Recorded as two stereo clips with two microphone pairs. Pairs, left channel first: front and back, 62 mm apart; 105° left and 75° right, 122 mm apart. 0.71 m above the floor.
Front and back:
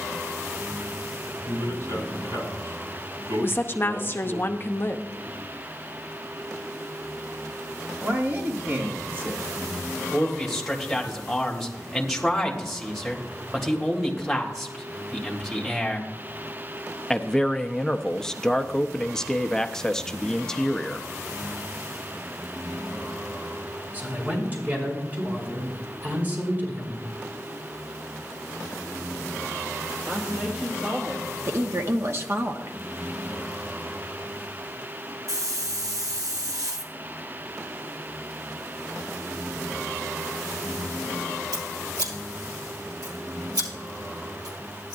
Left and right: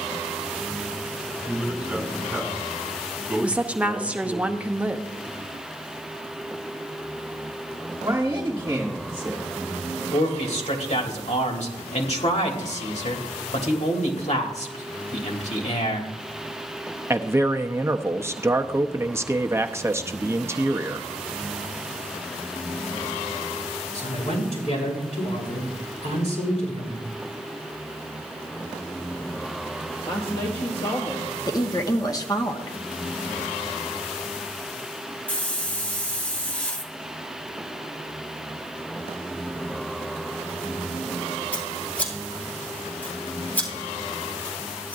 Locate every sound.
1.2 s a man speaking: 165° right, 5 m
3.4 s a woman speaking: 5° right, 0.7 m
8.0 s a man speaking: 145° right, 1.9 m
10.1 s a man speaking: 90° left, 1.8 m
17.1 s a man speaking: 55° right, 0.5 m
23.9 s a man speaking: 125° left, 5 m
30.1 s a woman speaking: 130° left, 1.5 m
31.5 s a woman speaking: 155° left, 1.0 m
35.3 s a hiss: straight behind, 1.1 m
41.5 s scissors: straight behind, 2.5 m